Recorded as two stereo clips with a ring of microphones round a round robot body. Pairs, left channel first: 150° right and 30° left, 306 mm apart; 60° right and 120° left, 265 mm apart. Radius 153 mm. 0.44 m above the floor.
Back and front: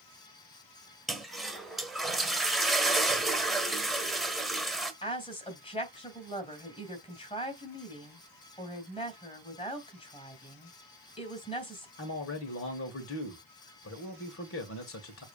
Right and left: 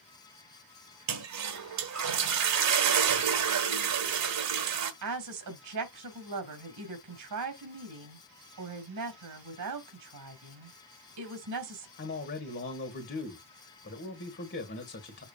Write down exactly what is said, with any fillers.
As this objectionable lover had either contrived a meeting or had met her without contriving, it was necessary. I'm already long overdue, but it won't be forgiven at such a time.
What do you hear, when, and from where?
1.1 s a toilet flushing: 120° left, 1.3 m
5.0 s a woman speaking: 140° left, 2.5 m
12.0 s a man speaking: 110° right, 1.9 m